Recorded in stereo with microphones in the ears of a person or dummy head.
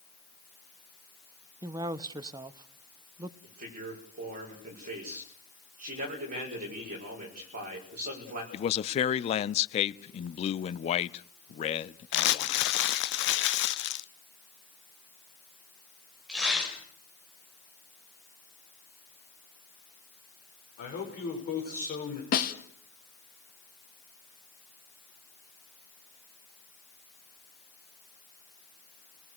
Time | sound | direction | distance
1.6 | a woman speaking | 25° right (ahead or behind) | 1.0 m
3.4 | a man speaking | 45° right (ahead or behind) | 5.5 m
8.5 | a man speaking | 35° left (ahead or behind) | 0.6 m
12.1 | crumpling | 70° left (ahead or behind) | 0.7 m
16.3 | tearing paper | centre (ahead or behind) | 5.5 m
20.8 | a man speaking | 55° left (ahead or behind) | 6 m
22.3 | a snare drum | 50° left (ahead or behind) | 2 m